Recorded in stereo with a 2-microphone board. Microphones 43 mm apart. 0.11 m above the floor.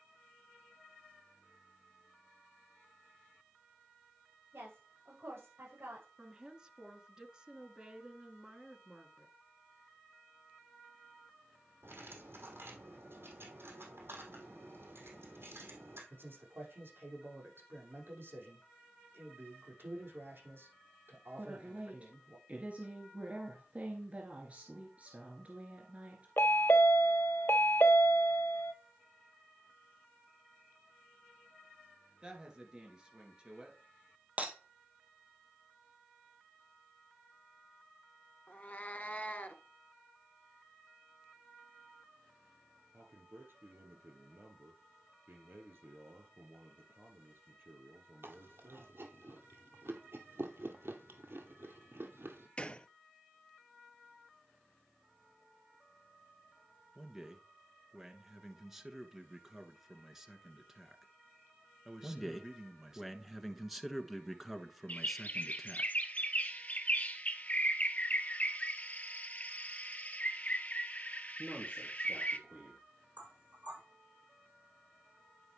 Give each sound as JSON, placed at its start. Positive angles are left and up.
{"t": 4.5, "sound": "a woman speaking", "side_deg": -65, "distance_m": 7.0}
{"t": 6.2, "sound": "a woman speaking", "side_deg": -20, "distance_m": 1.5}
{"t": 11.8, "sound": "cutlery clinking", "side_deg": -65, "distance_m": 3.0}
{"t": 16.1, "sound": "a man speaking", "side_deg": -55, "distance_m": 5.0}
{"t": 21.4, "sound": "a woman speaking", "side_deg": -35, "distance_m": 1.9}
{"t": 26.4, "sound": "a chime", "side_deg": 65, "distance_m": 0.7}
{"t": 32.2, "sound": "a woman speaking", "side_deg": -20, "distance_m": 2.0}
{"t": 34.4, "sound": "breaking glass", "side_deg": -35, "distance_m": 2.0}
{"t": 38.5, "sound": "a cat meowing", "side_deg": 35, "distance_m": 0.9}
{"t": 42.9, "sound": "a man speaking", "side_deg": -65, "distance_m": 4.0}
{"t": 48.2, "sound": "chewing", "side_deg": -70, "distance_m": 1.6}
{"t": 52.6, "sound": "a gunshot", "side_deg": 25, "distance_m": 0.6}
{"t": 57.0, "sound": "a man speaking", "side_deg": -10, "distance_m": 1.4}
{"t": 62.0, "sound": "a man speaking", "side_deg": 0, "distance_m": 1.1}
{"t": 64.9, "sound": "a bird", "side_deg": 35, "distance_m": 0.9}
{"t": 71.4, "sound": "a man speaking", "side_deg": -45, "distance_m": 2.5}
{"t": 73.2, "sound": "knocking", "side_deg": -35, "distance_m": 6.5}